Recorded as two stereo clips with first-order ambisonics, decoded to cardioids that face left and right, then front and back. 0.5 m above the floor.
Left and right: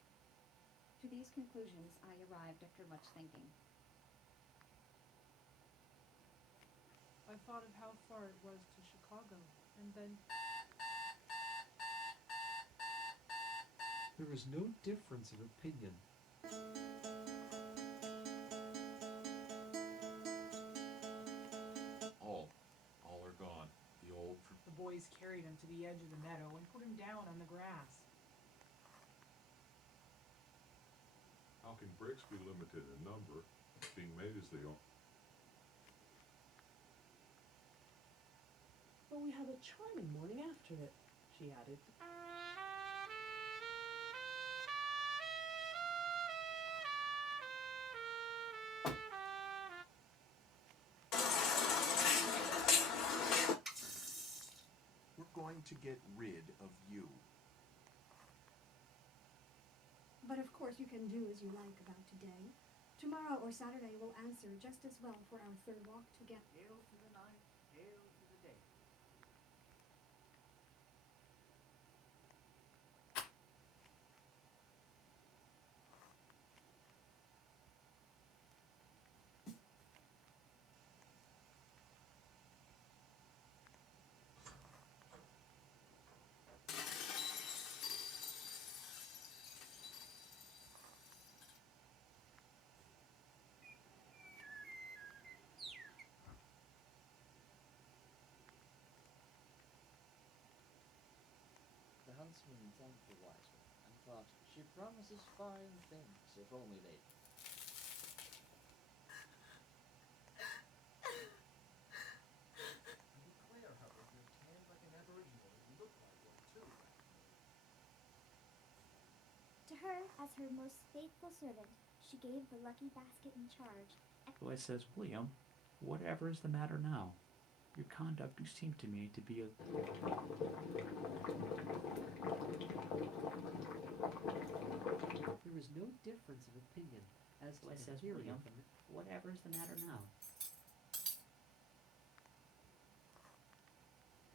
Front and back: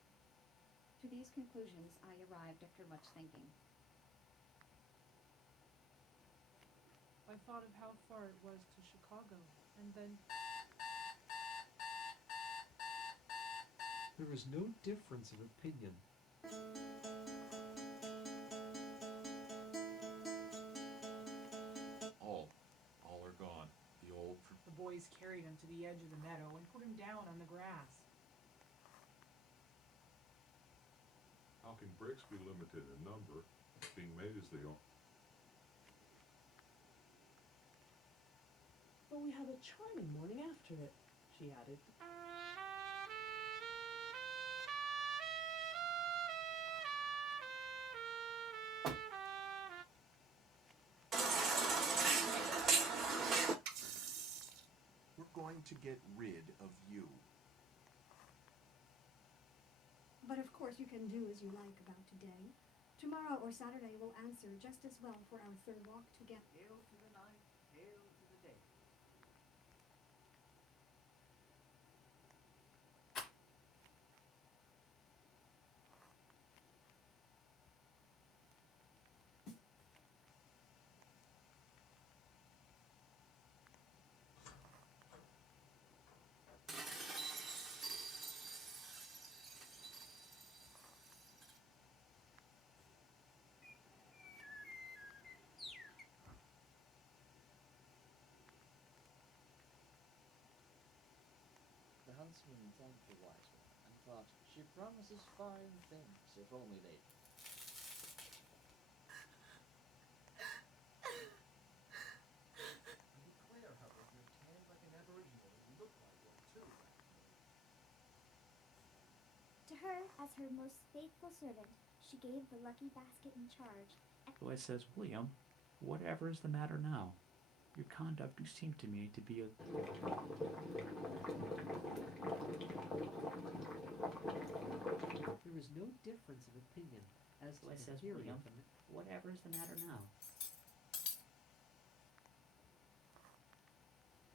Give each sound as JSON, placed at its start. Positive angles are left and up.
{"t": 1.0, "sound": "a woman speaking", "azimuth_deg": 45, "distance_m": 0.7}
{"t": 7.3, "sound": "a woman speaking", "azimuth_deg": 160, "distance_m": 0.7}
{"t": 10.3, "sound": "an alarm clock", "azimuth_deg": 35, "distance_m": 1.1}
{"t": 14.2, "sound": "a man speaking", "azimuth_deg": 20, "distance_m": 1.0}
{"t": 16.4, "sound": "a guitar", "azimuth_deg": -85, "distance_m": 1.0}
{"t": 22.2, "sound": "a man speaking", "azimuth_deg": -170, "distance_m": 0.9}
{"t": 24.7, "sound": "a woman speaking", "azimuth_deg": 125, "distance_m": 1.0}
{"t": 31.6, "sound": "a man speaking", "azimuth_deg": 60, "distance_m": 1.2}
{"t": 33.8, "sound": "dripping", "azimuth_deg": 40, "distance_m": 1.4}
{"t": 39.1, "sound": "a woman speaking", "azimuth_deg": -45, "distance_m": 1.6}
{"t": 42.0, "sound": "a trumpet", "azimuth_deg": -140, "distance_m": 0.5}
{"t": 48.8, "sound": "a door slam", "azimuth_deg": 135, "distance_m": 0.8}
{"t": 51.1, "sound": "a baby crying", "azimuth_deg": 115, "distance_m": 1.2}
{"t": 53.6, "sound": "a running tap", "azimuth_deg": 180, "distance_m": 1.1}
{"t": 55.2, "sound": "a man speaking", "azimuth_deg": 165, "distance_m": 0.7}
{"t": 60.2, "sound": "a woman speaking", "azimuth_deg": -10, "distance_m": 1.1}
{"t": 66.5, "sound": "a man speaking", "azimuth_deg": -55, "distance_m": 1.1}
{"t": 73.2, "sound": "a rattle", "azimuth_deg": 60, "distance_m": 1.1}
{"t": 79.5, "sound": "a snare drum", "azimuth_deg": 20, "distance_m": 1.4}
{"t": 84.4, "sound": "a cupboard door", "azimuth_deg": -25, "distance_m": 1.2}
{"t": 86.7, "sound": "dishes clattering", "azimuth_deg": 110, "distance_m": 0.6}
{"t": 93.6, "sound": "a bird", "azimuth_deg": -50, "distance_m": 0.6}
{"t": 96.2, "sound": "a whoosh", "azimuth_deg": 95, "distance_m": 1.3}
{"t": 102.1, "sound": "a man speaking", "azimuth_deg": 170, "distance_m": 0.8}
{"t": 107.1, "sound": "a crack", "azimuth_deg": 80, "distance_m": 0.8}
{"t": 109.1, "sound": "crying", "azimuth_deg": 120, "distance_m": 0.8}
{"t": 113.1, "sound": "a man speaking", "azimuth_deg": 100, "distance_m": 1.9}
{"t": 119.7, "sound": "a woman speaking", "azimuth_deg": 10, "distance_m": 0.7}
{"t": 124.4, "sound": "a man speaking", "azimuth_deg": -155, "distance_m": 0.7}
{"t": 129.6, "sound": "boiling", "azimuth_deg": 70, "distance_m": 1.1}
{"t": 135.4, "sound": "a man speaking", "azimuth_deg": -35, "distance_m": 0.8}
{"t": 137.6, "sound": "a man speaking", "azimuth_deg": -135, "distance_m": 1.1}
{"t": 139.5, "sound": "cutlery clinking", "azimuth_deg": -25, "distance_m": 2.0}